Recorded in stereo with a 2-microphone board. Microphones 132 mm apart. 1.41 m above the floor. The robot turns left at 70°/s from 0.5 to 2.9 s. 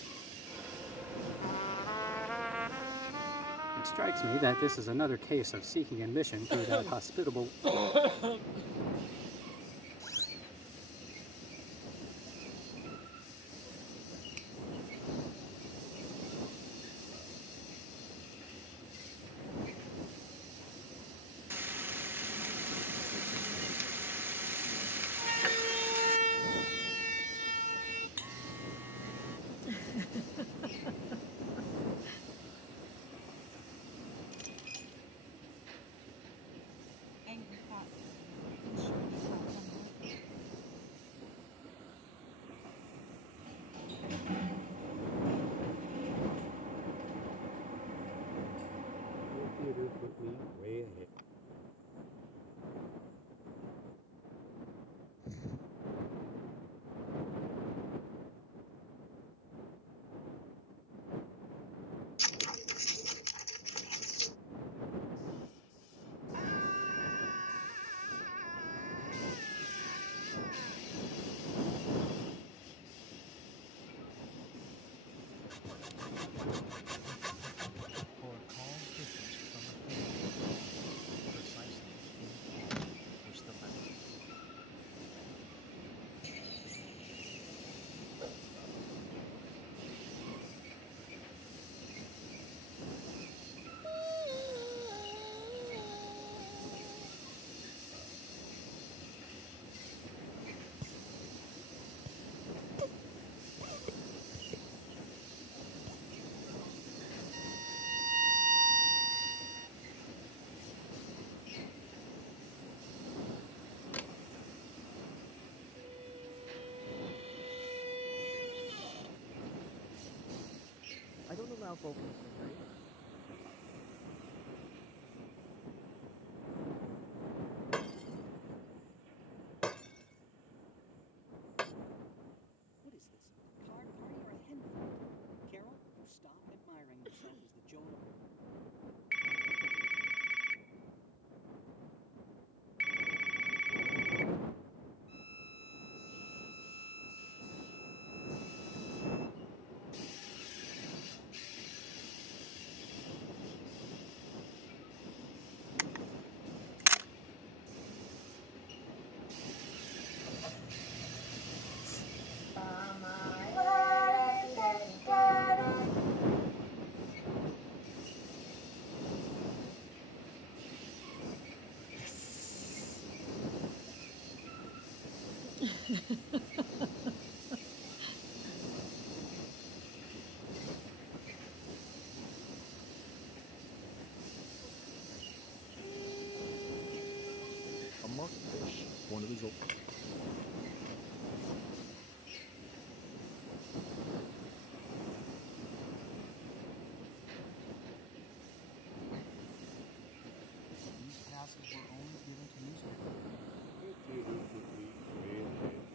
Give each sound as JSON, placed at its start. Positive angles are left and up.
{"t": 1.4, "sound": "a trumpet", "azimuth_deg": 75}
{"t": 3.8, "sound": "a man speaking", "side_deg": -25}
{"t": 6.5, "sound": "a cough", "side_deg": -40}
{"t": 10.0, "sound": "a siren", "side_deg": 25}
{"t": 14.4, "sound": "a finger snap", "side_deg": -65}
{"t": 21.5, "sound": "frying", "side_deg": -15}
{"t": 25.2, "sound": "a siren", "side_deg": -80}
{"t": 28.2, "sound": "a buzzer", "side_deg": -15}
{"t": 29.5, "sound": "a giggle", "side_deg": 20}
{"t": 34.3, "sound": "a clink", "side_deg": -75}
{"t": 37.3, "sound": "a woman speaking", "side_deg": -55}
{"t": 43.4, "sound": "a sliding door", "side_deg": -85}
{"t": 49.3, "sound": "a man speaking", "side_deg": -60}
{"t": 51.2, "sound": "a clap", "side_deg": -85}
{"t": 55.2, "sound": "a thud", "side_deg": 25}
{"t": 62.2, "sound": "scissors", "side_deg": 50}
{"t": 66.3, "sound": "a scream", "side_deg": -80}
{"t": 75.5, "sound": "sawing", "side_deg": 0}
{"t": 78.2, "sound": "a man speaking", "side_deg": 5}
{"t": 82.7, "sound": "a door slam", "side_deg": 5}
{"t": 86.2, "sound": "a bird", "side_deg": 50}
{"t": 88.2, "sound": "a whoosh", "side_deg": -35}
{"t": 93.8, "sound": "singing", "side_deg": -30}
{"t": 100.8, "sound": "a pop", "side_deg": -70}
{"t": 107.3, "sound": "a violin", "side_deg": -75}
{"t": 113.9, "sound": "a camera shutter", "side_deg": 15}
{"t": 115.7, "sound": "a squeak", "side_deg": -50}
{"t": 121.3, "sound": "a man speaking", "side_deg": 10}
{"t": 127.7, "sound": "breaking glass", "side_deg": 5}
{"t": 132.8, "sound": "a man speaking", "side_deg": 85}
{"t": 137.1, "sound": "a cough", "side_deg": -60}
{"t": 139.1, "sound": "a phone ringing", "side_deg": -5}
{"t": 145.1, "sound": "a violin", "side_deg": 50}
{"t": 155.8, "sound": "a camera shutter", "side_deg": -15}
{"t": 160.2, "sound": "writing", "side_deg": 20}
{"t": 162.6, "sound": "singing", "side_deg": 25}
{"t": 171.9, "sound": "a hiss", "side_deg": 90}
{"t": 175.4, "sound": "a giggle", "side_deg": -40}
{"t": 185.8, "sound": "a violin", "side_deg": 40}
{"t": 188.0, "sound": "a man speaking", "side_deg": 50}
{"t": 189.6, "sound": "scissors", "side_deg": -85}
{"t": 201.0, "sound": "a man speaking", "side_deg": 35}
{"t": 203.8, "sound": "a man speaking", "side_deg": -75}